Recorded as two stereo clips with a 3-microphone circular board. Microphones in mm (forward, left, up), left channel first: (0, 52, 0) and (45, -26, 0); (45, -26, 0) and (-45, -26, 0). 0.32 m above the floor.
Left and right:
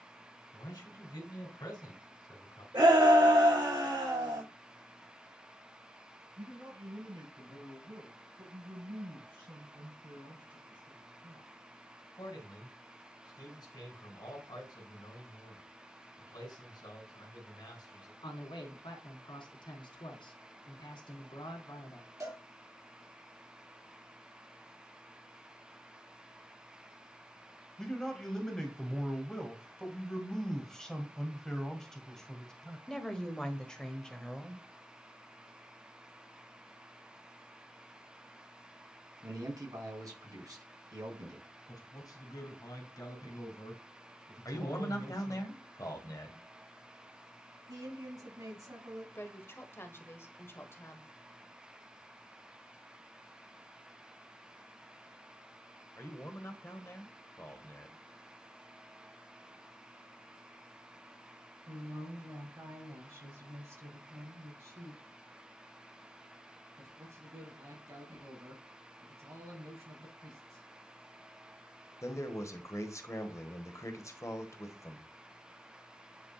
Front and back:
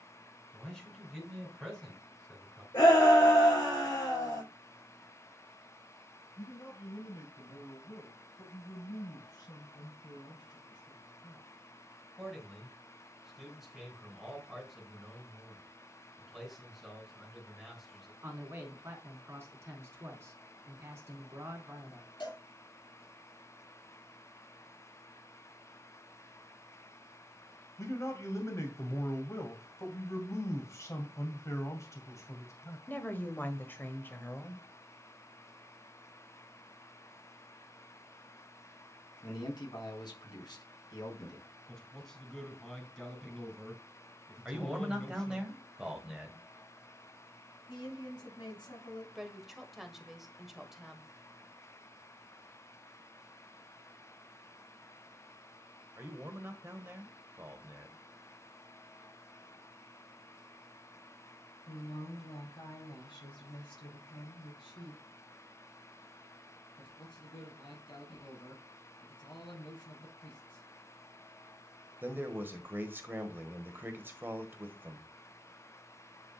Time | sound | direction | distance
0.5 | a man speaking | 90° left | 3 m
2.7 | a shout | 30° right | 5.5 m
6.4 | a man speaking | 40° right | 6 m
12.2 | a man speaking | 100° left | 3.5 m
18.2 | a man speaking | 125° left | 3 m
22.2 | a cowbell | 10° right | 4.5 m
27.8 | a man speaking | 40° left | 1.9 m
32.9 | a woman speaking | 45° left | 1.4 m
39.2 | a man speaking | 20° right | 3.5 m
41.7 | a man speaking | 85° left | 3 m
44.5 | a man speaking | 105° left | 2.0 m
47.7 | a woman speaking | 15° right | 3.5 m
49.1 | a woman speaking | 100° left | 1.3 m
56.0 | a man speaking | 150° left | 1.0 m
61.7 | a woman speaking | 5° right | 4.5 m
66.8 | a man speaking | 10° right | 5.5 m
72.0 | a man speaking | 135° left | 1.3 m